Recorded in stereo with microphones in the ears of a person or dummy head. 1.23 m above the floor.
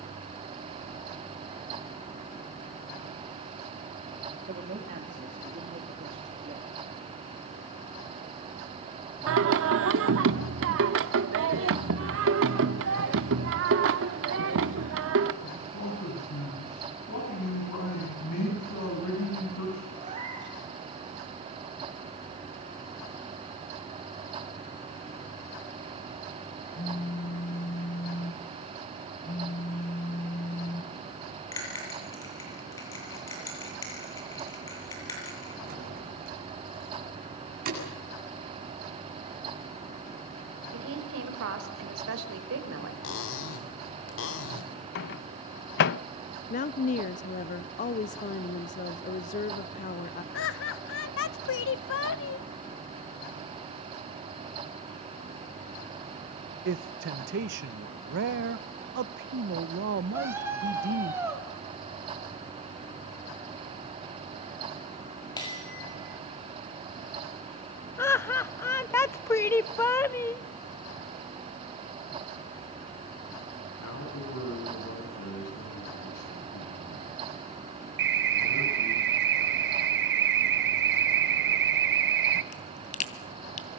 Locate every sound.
4.5 s a man speaking: 40° right (ahead or behind), 3 m
9.3 s singing: 65° right (ahead or behind), 1.4 m
15.4 s a man speaking: 70° left (ahead or behind), 9.5 m
20.0 s a cat meowing: 25° right (ahead or behind), 4.5 m
26.8 s a phone buzzing: 45° left (ahead or behind), 5.5 m
31.5 s a bell: 15° left (ahead or behind), 6 m
35.6 s keys jangling: 40° right (ahead or behind), 8.5 m
40.7 s a woman speaking: 70° right (ahead or behind), 5 m
43.0 s cutlery clinking: 70° left (ahead or behind), 2 m
45.0 s a microwave: 60° left (ahead or behind), 0.7 m
46.5 s a woman speaking: 35° left (ahead or behind), 0.5 m
50.3 s laughter: 65° left (ahead or behind), 1.1 m
56.6 s a man speaking: 55° right (ahead or behind), 0.7 m
60.1 s a scream: 10° right (ahead or behind), 3.5 m
65.4 s a bell: 15° left (ahead or behind), 7 m
68.0 s laughter: 10° left (ahead or behind), 0.6 m
73.8 s a man speaking: 70° left (ahead or behind), 9.5 m
78.0 s an alarm: 55° right (ahead or behind), 1.2 m
82.5 s a crack: 35° left (ahead or behind), 2 m